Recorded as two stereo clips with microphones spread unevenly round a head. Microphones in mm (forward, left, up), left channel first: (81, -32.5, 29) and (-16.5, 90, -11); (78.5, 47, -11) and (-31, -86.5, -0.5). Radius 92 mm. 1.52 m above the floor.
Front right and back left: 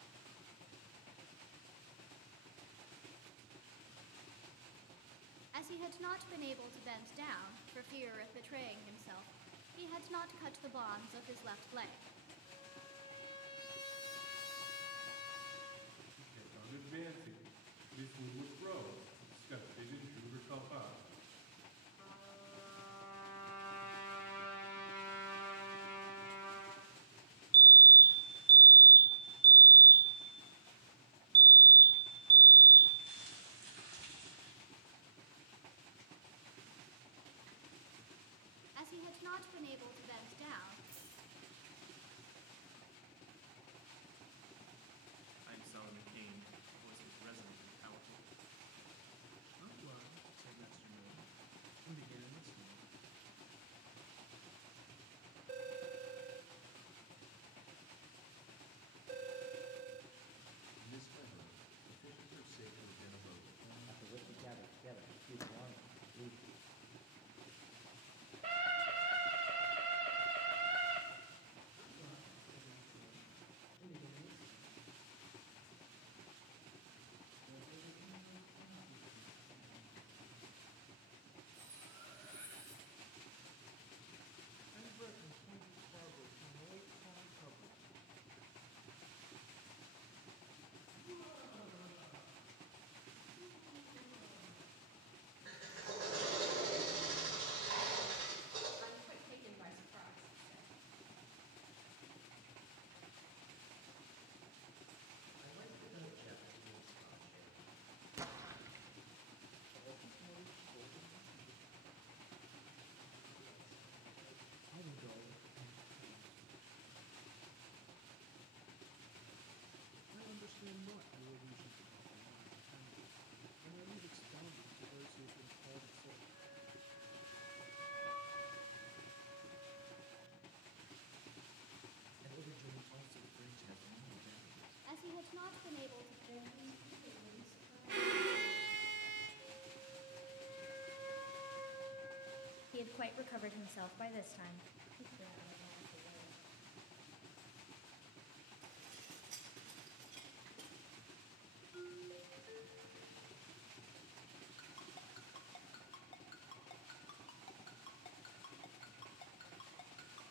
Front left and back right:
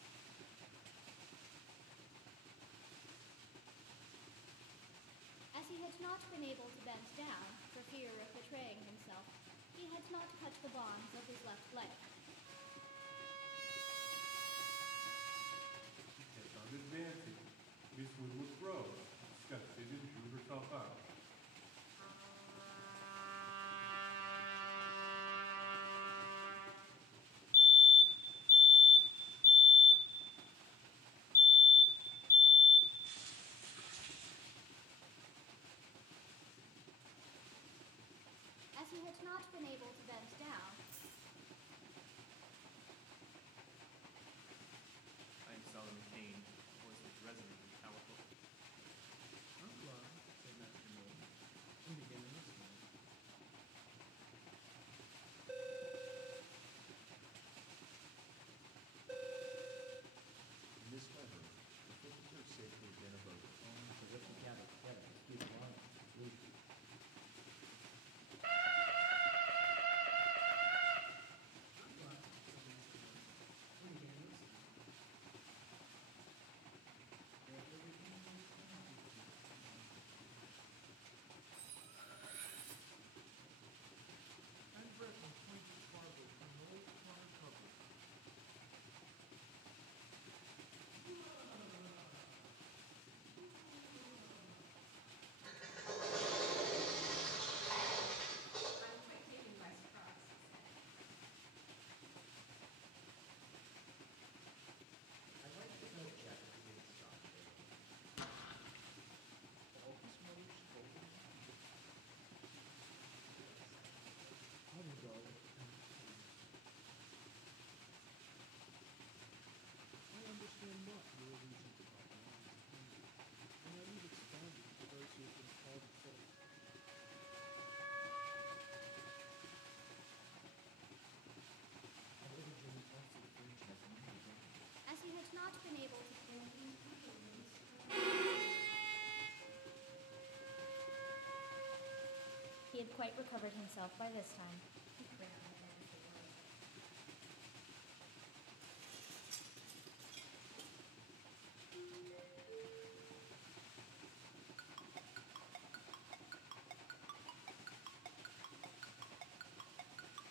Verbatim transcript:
As he had not been able to bend down, for fear of betraying himself, he had not cut the bonds of his left leg. She kept on advancing. This wood was gross. Disgusted and drew herself up. As he had not been able to bend down. Einstein Kane was his resident outfit. Oh, well, said Master Moon. I'm beginning this one. In this weather, officials are safe to within a boat. Position cabin together. Excuse one. Leave. I will go. I understand not your allusions about the lines of Henry, and I leave expounded to those who have been called and sold. And little Jimmy also Fringe has many advantages. As he had not been able to carry these feelings. He had quite recovered himself by this time.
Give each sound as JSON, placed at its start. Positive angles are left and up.
{"t": 5.5, "sound": "a woman speaking", "azimuth_deg": 110, "distance_m": 0.7}
{"t": 12.4, "sound": "a trumpet", "azimuth_deg": -105, "distance_m": 1.2}
{"t": 16.2, "sound": "a man speaking", "azimuth_deg": 150, "distance_m": 3.0}
{"t": 22.0, "sound": "a trumpet", "azimuth_deg": -140, "distance_m": 7.0}
{"t": 27.5, "sound": "a fire alarm", "azimuth_deg": 115, "distance_m": 0.7}
{"t": 33.0, "sound": "crumpling", "azimuth_deg": 170, "distance_m": 5.5}
{"t": 38.8, "sound": "a woman speaking", "azimuth_deg": 160, "distance_m": 0.8}
{"t": 40.9, "sound": "a dropped coin", "azimuth_deg": 170, "distance_m": 7.0}
{"t": 45.5, "sound": "a man speaking", "azimuth_deg": 145, "distance_m": 1.1}
{"t": 49.6, "sound": "a man speaking", "azimuth_deg": 150, "distance_m": 1.0}
{"t": 55.5, "sound": "a phone ringing", "azimuth_deg": 155, "distance_m": 0.5}
{"t": 60.8, "sound": "a man speaking", "azimuth_deg": -65, "distance_m": 2.0}
{"t": 63.9, "sound": "a man speaking", "azimuth_deg": -145, "distance_m": 0.9}
{"t": 65.4, "sound": "a gunshot", "azimuth_deg": 10, "distance_m": 0.5}
{"t": 68.4, "sound": "a scream", "azimuth_deg": -175, "distance_m": 0.8}
{"t": 71.8, "sound": "a man speaking", "azimuth_deg": -125, "distance_m": 4.5}
{"t": 77.5, "sound": "a man speaking", "azimuth_deg": 145, "distance_m": 2.5}
{"t": 81.5, "sound": "cutlery clinking", "azimuth_deg": -155, "distance_m": 2.0}
{"t": 84.7, "sound": "a man speaking", "azimuth_deg": -135, "distance_m": 1.5}
{"t": 90.9, "sound": "laughter", "azimuth_deg": -175, "distance_m": 4.5}
{"t": 95.5, "sound": "a drill", "azimuth_deg": 135, "distance_m": 4.0}
{"t": 98.8, "sound": "a woman speaking", "azimuth_deg": 65, "distance_m": 6.0}
{"t": 105.4, "sound": "a man speaking", "azimuth_deg": 140, "distance_m": 5.5}
{"t": 108.2, "sound": "an explosion", "azimuth_deg": 55, "distance_m": 0.7}
{"t": 109.7, "sound": "a man speaking", "azimuth_deg": -110, "distance_m": 1.7}
{"t": 114.7, "sound": "a man speaking", "azimuth_deg": 150, "distance_m": 1.0}
{"t": 120.1, "sound": "a man speaking", "azimuth_deg": 160, "distance_m": 0.6}
{"t": 126.3, "sound": "a flute", "azimuth_deg": 85, "distance_m": 6.0}
{"t": 132.2, "sound": "a man speaking", "azimuth_deg": 105, "distance_m": 1.1}
{"t": 134.9, "sound": "a woman speaking", "azimuth_deg": -160, "distance_m": 0.8}
{"t": 136.3, "sound": "a woman speaking", "azimuth_deg": 90, "distance_m": 7.0}
{"t": 137.9, "sound": "a violin", "azimuth_deg": 165, "distance_m": 1.0}
{"t": 139.4, "sound": "a flute", "azimuth_deg": -145, "distance_m": 7.5}
{"t": 142.7, "sound": "a woman speaking", "azimuth_deg": -10, "distance_m": 0.8}
{"t": 144.9, "sound": "a woman speaking", "azimuth_deg": -165, "distance_m": 1.9}
{"t": 148.6, "sound": "dishes clattering", "azimuth_deg": -175, "distance_m": 1.1}
{"t": 151.7, "sound": "a doorbell", "azimuth_deg": 80, "distance_m": 1.0}
{"t": 154.6, "sound": "a ringtone", "azimuth_deg": -95, "distance_m": 0.7}